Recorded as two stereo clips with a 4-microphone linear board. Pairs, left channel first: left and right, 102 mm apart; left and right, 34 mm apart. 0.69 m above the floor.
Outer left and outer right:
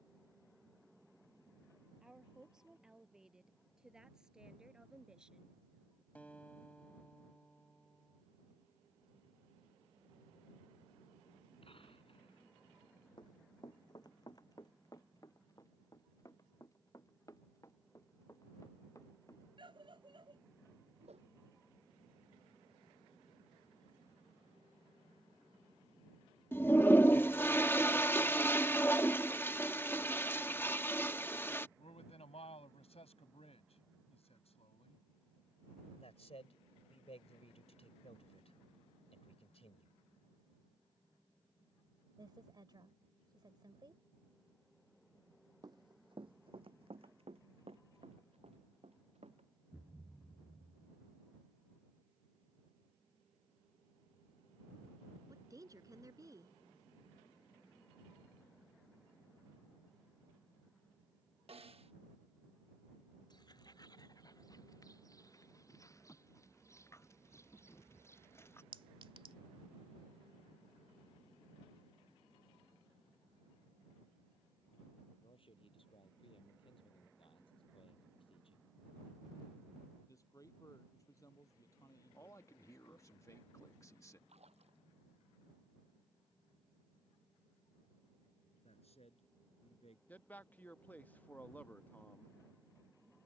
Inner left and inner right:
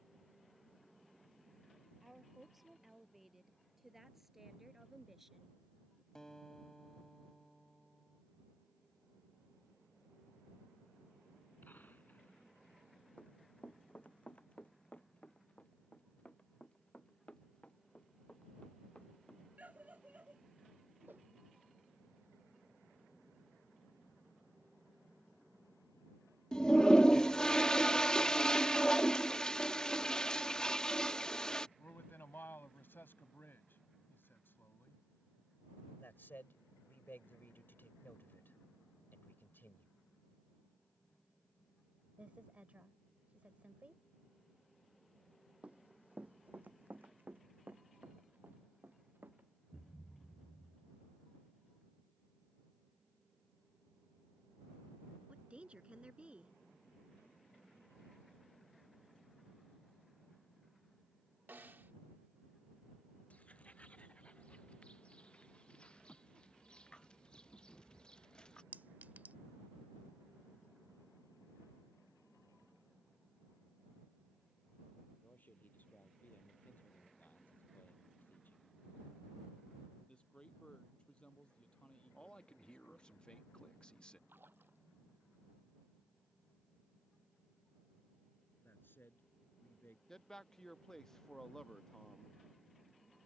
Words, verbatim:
Our hopes when elevated to that standard of ambition Reseska Bridge, he said slowly. That said, we beg the reader to take note of it, and we continue. This is Edra, he said simply. What danger can there be? Should we describe fear in the principle of this great bird, which resembles the Etana eagle. All I can hear are some faint clicks, he said. That said, we beg. Get back to your place for a lover, Tom.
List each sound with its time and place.
2.0 s a woman speaking: 5° right (ahead or behind); by 6.0 s 10° right (ahead or behind)
6.2 s a guitar: 15° left (ahead or behind)
11.6 s a gunshot: 60° left (ahead or behind)
13.2 s running footsteps: 45° left (ahead or behind); by 19.4 s 30° left (ahead or behind)
19.6 s a scream: 50° right (ahead or behind)
21.0 s a whoosh: 80° right
26.5 s a toilet flushing: 20° left (ahead or behind)
31.8 s a man speaking: 75° left (ahead or behind)
36.0 s a man speaking: 75° left (ahead or behind)
42.2 s a woman speaking: 45° right (ahead or behind)
45.6 s running footsteps: 40° right (ahead or behind); by 49.5 s 75° right (ahead or behind)
49.7 s a thud: 5° right (ahead or behind)
55.3 s a woman speaking: 35° right (ahead or behind)
61.5 s a snare drum: 70° right (ahead or behind)
63.3 s footsteps: 40° left (ahead or behind); by 68.6 s 25° left (ahead or behind)
68.7 s a clink: 55° right (ahead or behind)
75.2 s a man speaking: 55° left (ahead or behind)
80.1 s a man speaking: 30° left (ahead or behind)
82.1 s a man speaking: 30° left (ahead or behind)
84.3 s a splash: 85° right
88.6 s a man speaking: 80° left
90.1 s a man speaking: 15° left (ahead or behind)